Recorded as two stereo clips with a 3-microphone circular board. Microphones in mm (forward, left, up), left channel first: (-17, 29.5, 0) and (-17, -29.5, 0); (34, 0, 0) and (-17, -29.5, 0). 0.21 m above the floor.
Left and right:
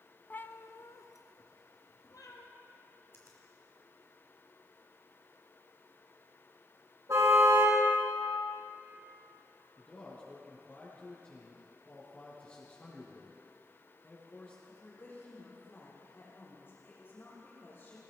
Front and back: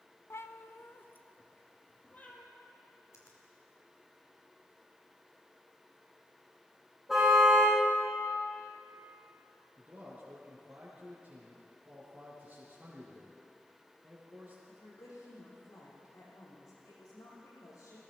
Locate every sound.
0.3 s a cat meowing: 35° left, 0.5 m; by 2.5 s 95° left, 2.5 m
3.1 s a finger snap: 50° left, 2.5 m
7.1 s a car horn: 65° right, 6 m
9.8 s a man speaking: 150° left, 4 m
14.7 s a woman speaking: 40° left, 7.5 m